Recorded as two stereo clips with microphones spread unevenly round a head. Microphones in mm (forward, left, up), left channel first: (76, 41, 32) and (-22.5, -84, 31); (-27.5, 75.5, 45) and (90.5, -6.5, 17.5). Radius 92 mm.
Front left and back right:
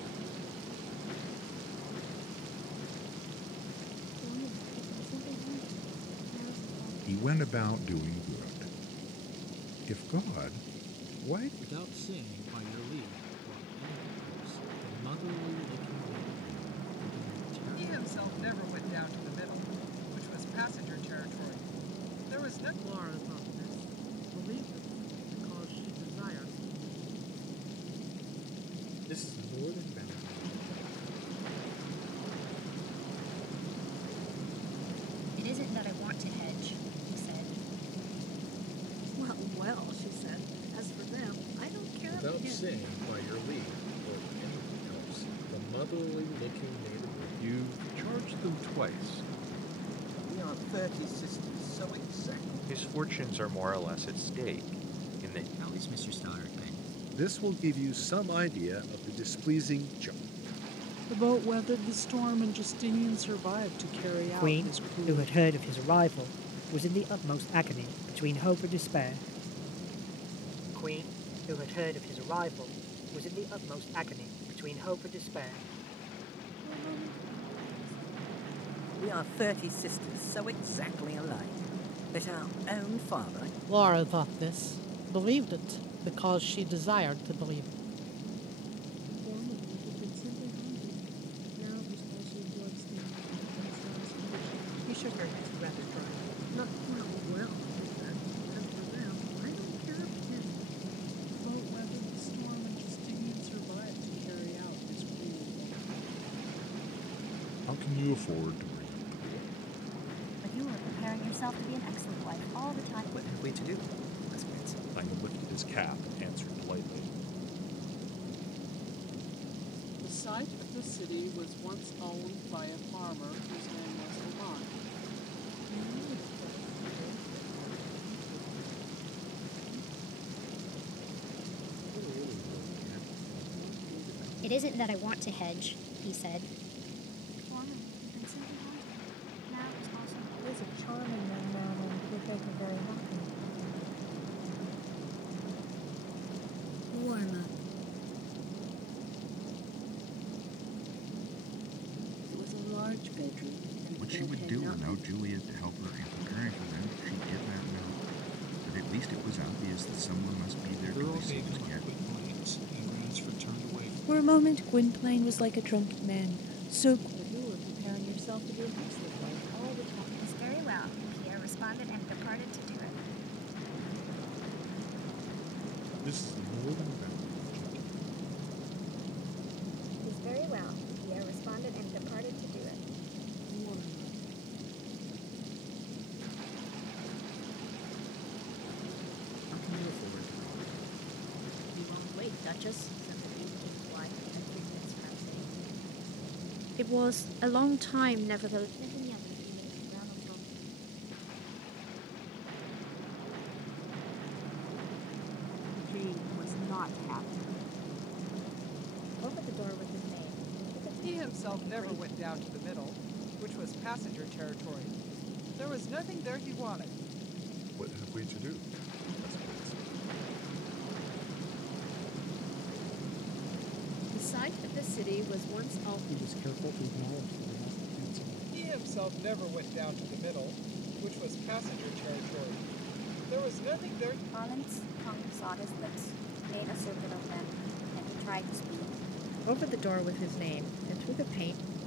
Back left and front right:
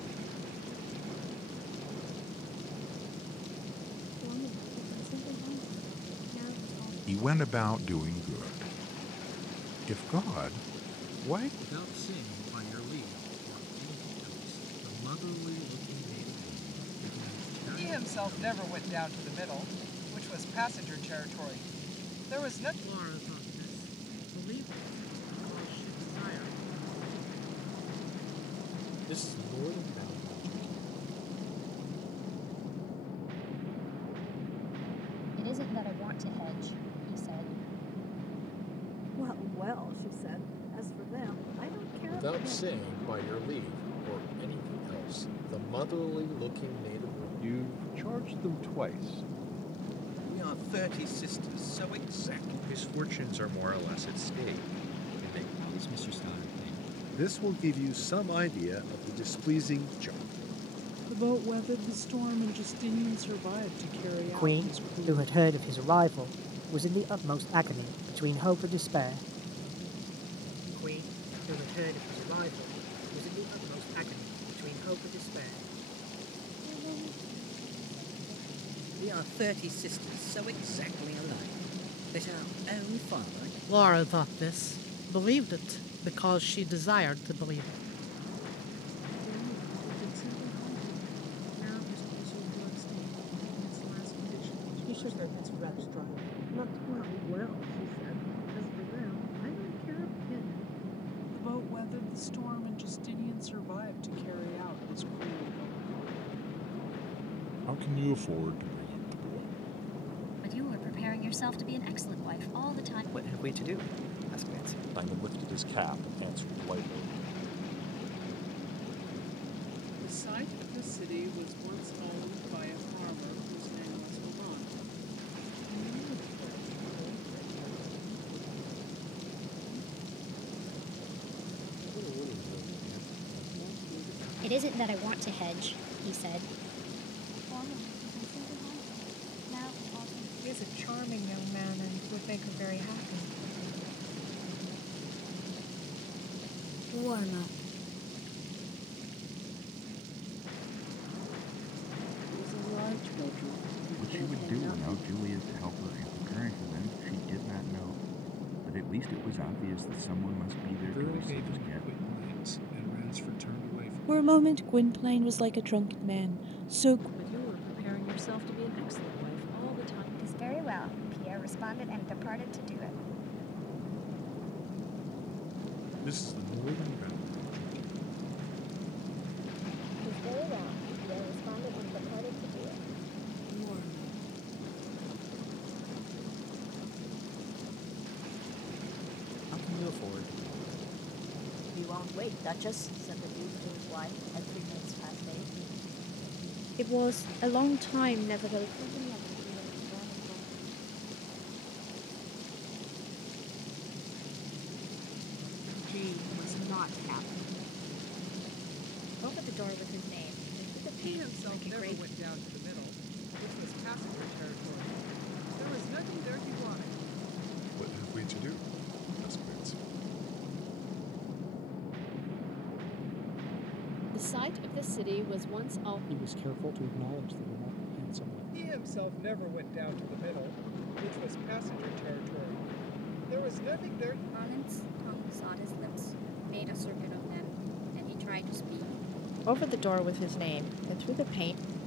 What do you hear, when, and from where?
4.2 s a woman speaking: 110° left
7.1 s a man speaking: 70° left
11.6 s a man speaking: 170° left
17.8 s a woman speaking: 60° left
22.8 s a man speaking: 150° left
29.1 s a man speaking: 95° left
35.4 s a woman speaking: 110° right
39.2 s a woman speaking: 115° right
42.1 s a man speaking: 85° left
47.4 s a man speaking: 125° right
50.3 s a man speaking: 125° left
52.7 s a man speaking: 45° right
55.6 s a man speaking: 160° right
57.1 s a man speaking: 170° right
61.1 s a woman speaking: 80° right
64.3 s a man speaking: 30° left
70.7 s a man speaking: 45° right
76.6 s a woman speaking: 90° right
79.0 s a man speaking: 25° right
83.7 s a man speaking: 170° left
89.2 s a woman speaking: 170° left
94.9 s a woman speaking: 100° right
96.9 s a woman speaking: 130° right
101.3 s a woman speaking: 100° left
107.7 s a man speaking: 10° left
110.4 s a woman speaking: 130° left
113.1 s a man speaking: 70° left
115.0 s a man speaking: 20° left
120.0 s a woman speaking: 10° right
125.7 s a woman speaking: 170° right
131.9 s a man speaking: 160° right
134.4 s a woman speaking: 10° left
137.5 s a woman speaking: 130° right
140.4 s a woman speaking: 120° left
146.9 s a woman speaking: 85° left
152.3 s a woman speaking: 165° right
154.0 s a man speaking: 115° right
160.8 s a man speaking: 80° right
164.1 s a woman speaking: 15° left
167.2 s a woman speaking: 170° left
170.1 s a woman speaking: 125° right
176.0 s a man speaking: straight behind
180.0 s a woman speaking: 105° right
183.5 s a woman speaking: 110° left
189.5 s a man speaking: 85° left
191.7 s a woman speaking: 75° left
196.8 s a woman speaking: 165° right
198.8 s a woman speaking: 135° right
205.7 s a woman speaking: 130° left
209.2 s a woman speaking: 120° left
211.0 s a woman speaking: 35° right
217.8 s a man speaking: 155° left
224.1 s a woman speaking: 15° left
226.1 s a man speaking: 15° left
228.5 s a woman speaking: 80° right
234.3 s a woman speaking: 20° right
239.5 s a woman speaking: 95° left